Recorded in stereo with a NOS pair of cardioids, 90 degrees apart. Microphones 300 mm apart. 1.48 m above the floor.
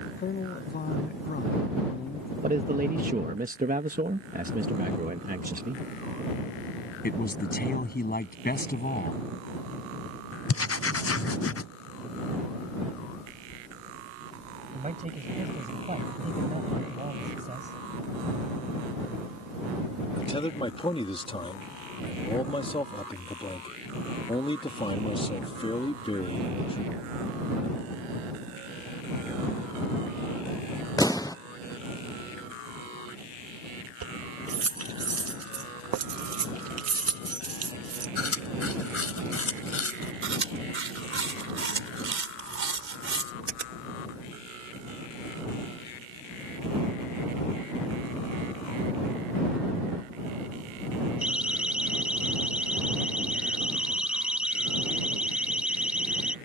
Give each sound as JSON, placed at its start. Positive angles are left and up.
{"t": 0.2, "sound": "a man speaking", "azimuth_deg": 30}
{"t": 2.4, "sound": "a man speaking", "azimuth_deg": -30}
{"t": 7.0, "sound": "a man speaking", "azimuth_deg": 30}
{"t": 10.5, "sound": "writing", "azimuth_deg": 50}
{"t": 14.7, "sound": "a man speaking", "azimuth_deg": -25}
{"t": 20.2, "sound": "a man speaking", "azimuth_deg": 20}
{"t": 31.0, "sound": "an explosion", "azimuth_deg": 10}
{"t": 34.0, "sound": "keys jangling", "azimuth_deg": -55}
{"t": 38.2, "sound": "chewing", "azimuth_deg": 50}
{"t": 40.2, "sound": "chewing", "azimuth_deg": -45}
{"t": 43.5, "sound": "a finger snap", "azimuth_deg": -40}
{"t": 51.2, "sound": "a siren", "azimuth_deg": -5}